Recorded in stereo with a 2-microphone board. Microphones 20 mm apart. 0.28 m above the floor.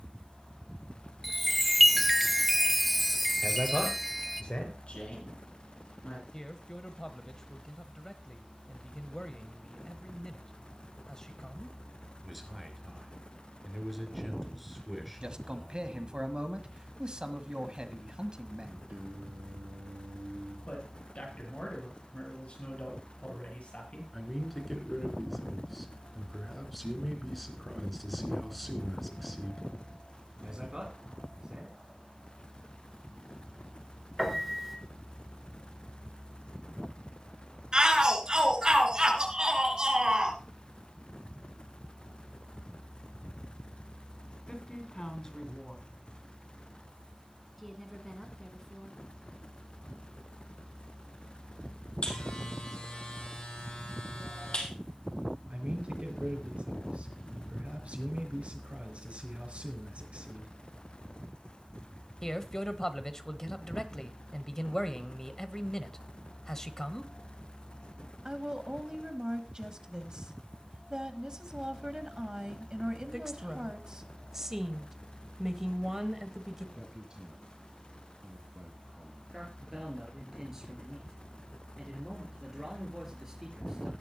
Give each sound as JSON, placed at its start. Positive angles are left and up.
{"t": 1.2, "sound": "a chime", "side_deg": 0, "distance_m": 0.7}
{"t": 3.4, "sound": "a man speaking", "side_deg": 50, "distance_m": 5.0}
{"t": 4.9, "sound": "a woman speaking", "side_deg": 65, "distance_m": 10.0}
{"t": 6.3, "sound": "a man speaking", "side_deg": 30, "distance_m": 1.0}
{"t": 12.2, "sound": "a man speaking", "side_deg": 0, "distance_m": 4.5}
{"t": 15.2, "sound": "a man speaking", "side_deg": -45, "distance_m": 1.7}
{"t": 18.9, "sound": "singing", "side_deg": -75, "distance_m": 3.5}
{"t": 20.7, "sound": "a man speaking", "side_deg": 70, "distance_m": 7.0}
{"t": 24.1, "sound": "a man speaking", "side_deg": 5, "distance_m": 3.5}
{"t": 30.4, "sound": "a man speaking", "side_deg": -35, "distance_m": 2.5}
{"t": 34.2, "sound": "a piano", "side_deg": 0, "distance_m": 4.0}
{"t": 37.7, "sound": "a shout", "side_deg": -35, "distance_m": 5.0}
{"t": 44.5, "sound": "a woman speaking", "side_deg": 35, "distance_m": 3.0}
{"t": 47.6, "sound": "a woman speaking", "side_deg": 5, "distance_m": 3.0}
{"t": 52.0, "sound": "a buzzer", "side_deg": 50, "distance_m": 3.5}
{"t": 55.5, "sound": "a man speaking", "side_deg": -75, "distance_m": 5.0}
{"t": 62.2, "sound": "a man speaking", "side_deg": 25, "distance_m": 1.1}
{"t": 68.2, "sound": "a woman speaking", "side_deg": -35, "distance_m": 1.7}
{"t": 73.1, "sound": "a woman speaking", "side_deg": -20, "distance_m": 1.2}
{"t": 76.8, "sound": "a man speaking", "side_deg": -45, "distance_m": 1.9}
{"t": 79.3, "sound": "a man speaking", "side_deg": -20, "distance_m": 4.0}